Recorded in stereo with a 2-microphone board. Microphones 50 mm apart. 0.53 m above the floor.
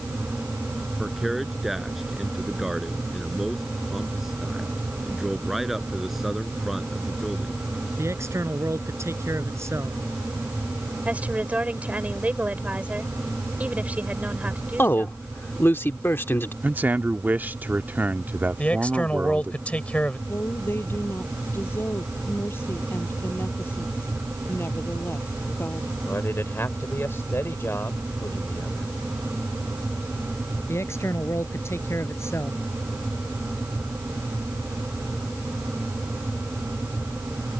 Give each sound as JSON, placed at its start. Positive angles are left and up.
{"t": 1.0, "sound": "a man speaking", "side_deg": -5}
{"t": 8.0, "sound": "a man speaking", "side_deg": -70}
{"t": 11.1, "sound": "a woman speaking", "side_deg": -35}
{"t": 14.8, "sound": "a man speaking", "side_deg": 50}
{"t": 16.6, "sound": "a man speaking", "side_deg": -40}
{"t": 18.6, "sound": "a man speaking", "side_deg": 30}
{"t": 20.3, "sound": "a woman speaking", "side_deg": 50}
{"t": 26.1, "sound": "a man speaking", "side_deg": 55}
{"t": 30.7, "sound": "a man speaking", "side_deg": 65}